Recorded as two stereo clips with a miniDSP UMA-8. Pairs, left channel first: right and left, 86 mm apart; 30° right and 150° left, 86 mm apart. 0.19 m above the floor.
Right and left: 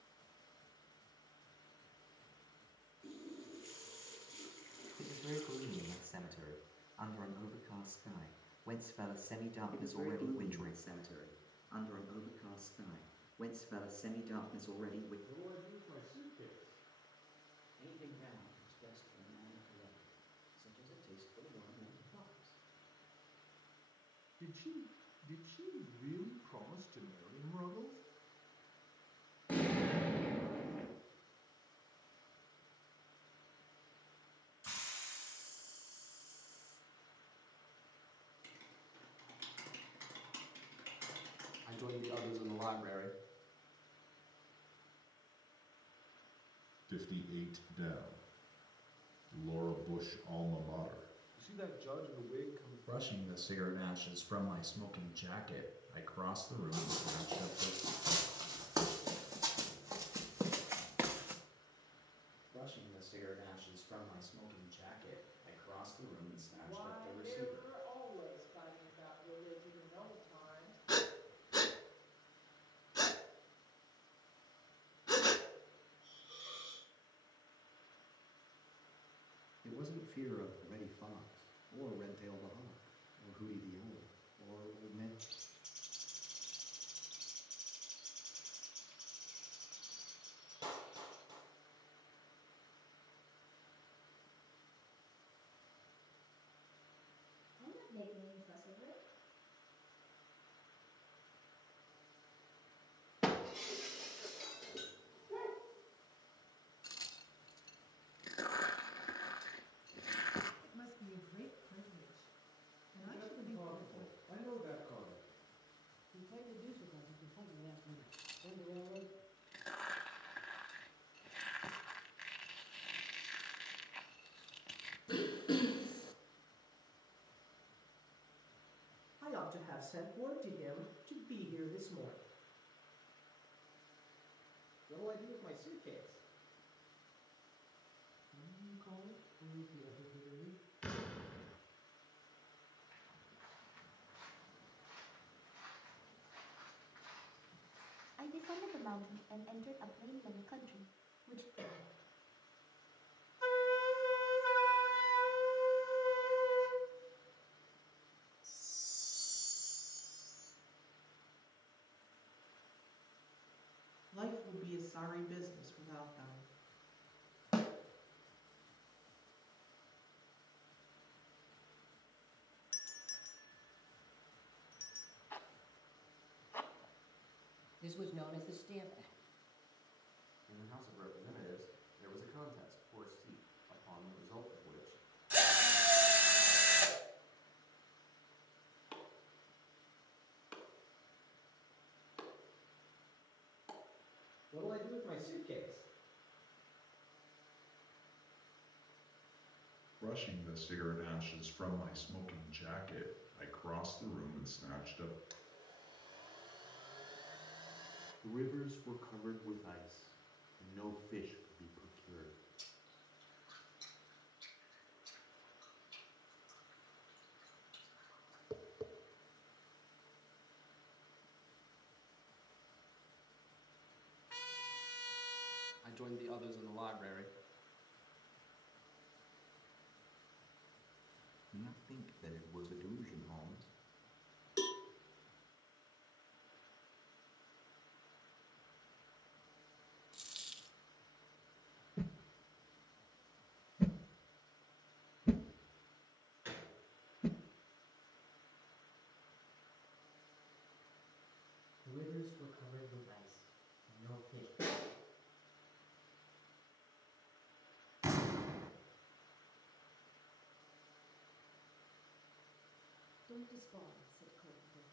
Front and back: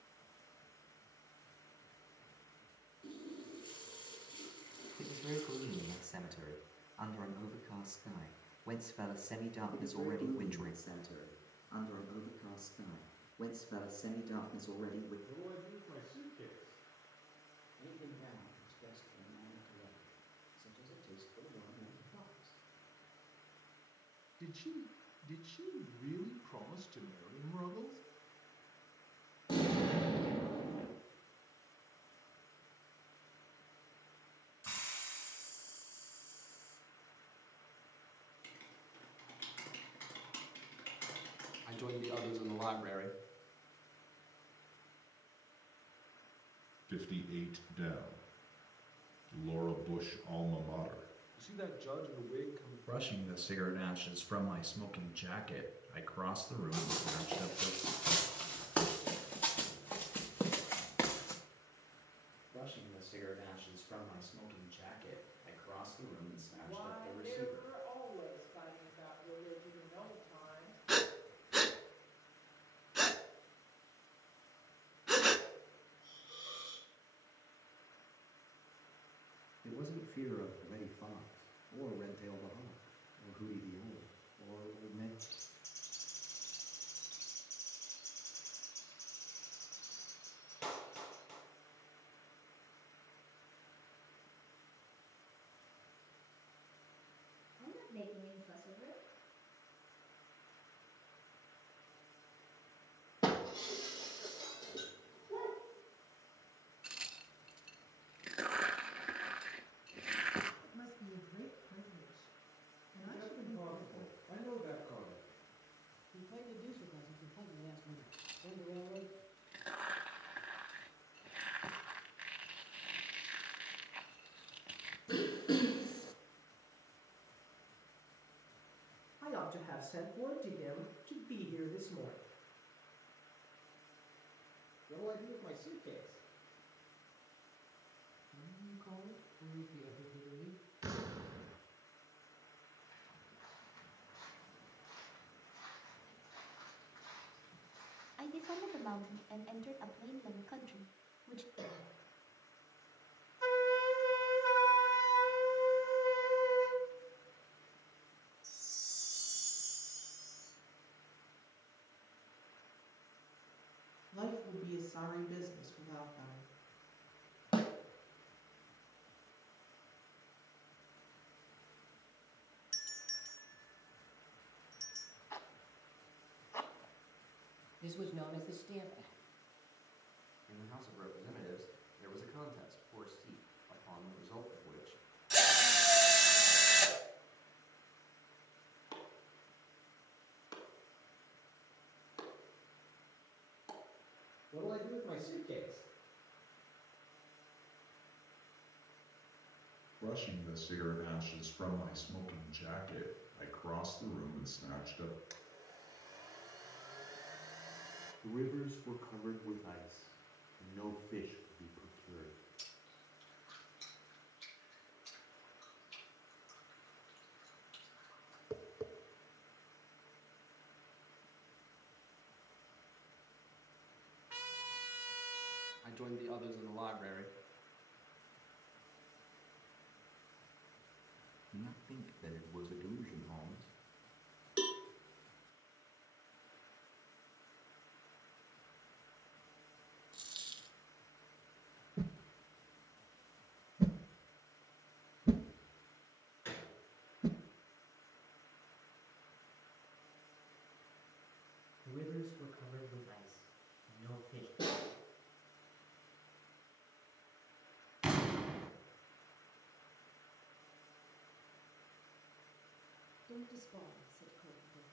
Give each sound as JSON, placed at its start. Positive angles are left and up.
{"t": 3.0, "sound": "a running tap", "azimuth_deg": -40, "distance_m": 2.5}
{"t": 5.0, "sound": "a man speaking", "azimuth_deg": 100, "distance_m": 1.1}
{"t": 9.7, "sound": "a man speaking", "azimuth_deg": -10, "distance_m": 2.0}
{"t": 15.3, "sound": "a man speaking", "azimuth_deg": 50, "distance_m": 2.0}
{"t": 17.8, "sound": "a man speaking", "azimuth_deg": -10, "distance_m": 4.0}
{"t": 24.4, "sound": "a man speaking", "azimuth_deg": 55, "distance_m": 1.1}
{"t": 29.5, "sound": "an explosion", "azimuth_deg": -20, "distance_m": 1.7}
{"t": 34.6, "sound": "a hiss", "azimuth_deg": -65, "distance_m": 1.8}
{"t": 38.4, "sound": "writing", "azimuth_deg": 30, "distance_m": 3.0}
{"t": 41.6, "sound": "a man speaking", "azimuth_deg": 65, "distance_m": 1.3}
{"t": 46.9, "sound": "a man speaking", "azimuth_deg": 85, "distance_m": 1.8}
{"t": 51.4, "sound": "a man speaking", "azimuth_deg": 50, "distance_m": 1.4}
{"t": 52.9, "sound": "a man speaking", "azimuth_deg": 75, "distance_m": 1.7}
{"t": 56.7, "sound": "running footsteps", "azimuth_deg": 50, "distance_m": 3.5}
{"t": 62.5, "sound": "a man speaking", "azimuth_deg": 45, "distance_m": 4.0}
{"t": 66.7, "sound": "a woman speaking", "azimuth_deg": 35, "distance_m": 4.5}
{"t": 70.9, "sound": "breathing", "azimuth_deg": -125, "distance_m": 0.6}
{"t": 76.0, "sound": "a hiss", "azimuth_deg": 15, "distance_m": 4.5}
{"t": 79.6, "sound": "a man speaking", "azimuth_deg": 10, "distance_m": 1.5}
{"t": 85.2, "sound": "a bird", "azimuth_deg": 10, "distance_m": 1.0}
{"t": 90.6, "sound": "a clap", "azimuth_deg": 55, "distance_m": 3.0}
{"t": 97.6, "sound": "a woman speaking", "azimuth_deg": 90, "distance_m": 2.5}
{"t": 103.2, "sound": "breaking glass", "azimuth_deg": 0, "distance_m": 2.0}
{"t": 106.8, "sound": "a crack", "azimuth_deg": -130, "distance_m": 0.5}
{"t": 110.6, "sound": "a woman speaking", "azimuth_deg": -55, "distance_m": 1.8}
{"t": 113.1, "sound": "a man speaking", "azimuth_deg": 25, "distance_m": 3.5}
{"t": 116.1, "sound": "a man speaking", "azimuth_deg": 40, "distance_m": 1.2}
{"t": 118.1, "sound": "a crack", "azimuth_deg": -165, "distance_m": 0.6}
{"t": 125.1, "sound": "throat clearing", "azimuth_deg": -65, "distance_m": 0.6}
{"t": 129.2, "sound": "a man speaking", "azimuth_deg": 35, "distance_m": 2.5}
{"t": 134.9, "sound": "a man speaking", "azimuth_deg": 10, "distance_m": 4.0}
{"t": 138.3, "sound": "a woman speaking", "azimuth_deg": 70, "distance_m": 1.3}
{"t": 140.8, "sound": "an explosion", "azimuth_deg": -165, "distance_m": 0.6}
{"t": 142.9, "sound": "footsteps", "azimuth_deg": 15, "distance_m": 2.5}
{"t": 148.2, "sound": "a woman speaking", "azimuth_deg": 80, "distance_m": 1.0}
{"t": 151.6, "sound": "a cough", "azimuth_deg": -25, "distance_m": 2.5}
{"t": 153.4, "sound": "a flute", "azimuth_deg": -60, "distance_m": 1.2}
{"t": 158.4, "sound": "a chime", "azimuth_deg": 55, "distance_m": 4.0}
{"t": 164.1, "sound": "a woman speaking", "azimuth_deg": -5, "distance_m": 3.0}
{"t": 167.5, "sound": "a snare drum", "azimuth_deg": -50, "distance_m": 1.7}
{"t": 172.7, "sound": "a doorbell", "azimuth_deg": -105, "distance_m": 2.0}
{"t": 175.3, "sound": "a zipper", "azimuth_deg": -50, "distance_m": 0.6}
{"t": 177.8, "sound": "a man speaking", "azimuth_deg": 160, "distance_m": 1.2}
{"t": 180.5, "sound": "a man speaking", "azimuth_deg": 70, "distance_m": 1.4}
{"t": 185.3, "sound": "a drill", "azimuth_deg": 70, "distance_m": 1.4}
{"t": 188.9, "sound": "chopping", "azimuth_deg": -15, "distance_m": 1.8}
{"t": 194.5, "sound": "a man speaking", "azimuth_deg": -10, "distance_m": 3.5}
{"t": 200.0, "sound": "a man speaking", "azimuth_deg": -10, "distance_m": 3.0}
{"t": 205.3, "sound": "a blender", "azimuth_deg": 100, "distance_m": 1.1}
{"t": 208.2, "sound": "a man speaking", "azimuth_deg": -30, "distance_m": 1.4}
{"t": 212.6, "sound": "chewing", "azimuth_deg": 55, "distance_m": 6.0}
{"t": 218.5, "sound": "tapping", "azimuth_deg": 100, "distance_m": 0.8}
{"t": 224.3, "sound": "a trumpet", "azimuth_deg": -150, "distance_m": 1.0}
{"t": 225.8, "sound": "a man speaking", "azimuth_deg": 165, "distance_m": 1.0}
{"t": 231.5, "sound": "a man speaking", "azimuth_deg": -175, "distance_m": 1.0}
{"t": 234.6, "sound": "a cowbell", "azimuth_deg": -135, "distance_m": 0.7}
{"t": 240.1, "sound": "a dropped coin", "azimuth_deg": 175, "distance_m": 0.6}
{"t": 242.0, "sound": "a whoosh", "azimuth_deg": -170, "distance_m": 0.6}
{"t": 246.4, "sound": "a gunshot", "azimuth_deg": 30, "distance_m": 1.6}
{"t": 251.8, "sound": "a man speaking", "azimuth_deg": 70, "distance_m": 2.5}
{"t": 254.6, "sound": "a snare drum", "azimuth_deg": -30, "distance_m": 1.9}
{"t": 258.0, "sound": "an explosion", "azimuth_deg": 75, "distance_m": 0.9}
{"t": 263.3, "sound": "a woman speaking", "azimuth_deg": -20, "distance_m": 2.5}